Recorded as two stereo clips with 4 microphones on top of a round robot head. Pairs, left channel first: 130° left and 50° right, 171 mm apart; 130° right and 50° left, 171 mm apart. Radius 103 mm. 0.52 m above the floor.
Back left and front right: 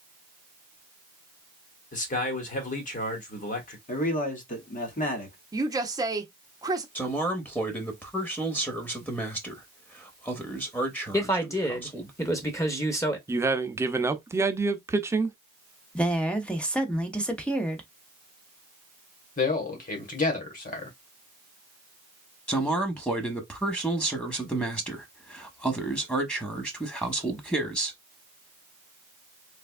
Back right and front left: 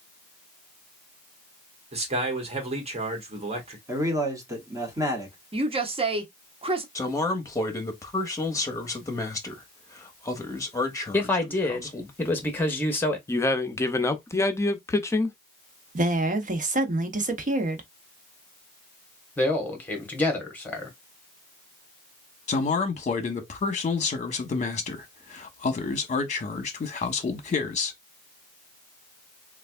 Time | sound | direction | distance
1.9 | a man speaking | 95° left | 1.6 m
3.9 | a man speaking | 115° left | 1.5 m
5.5 | a woman speaking | 10° left | 0.8 m
7.0 | a man speaking | 170° right | 1.1 m
11.1 | a man speaking | 170° left | 1.0 m
13.3 | a man speaking | 95° right | 0.6 m
15.9 | a woman speaking | 50° left | 0.9 m
19.4 | a man speaking | 150° left | 1.5 m
22.5 | a man speaking | 150° right | 0.9 m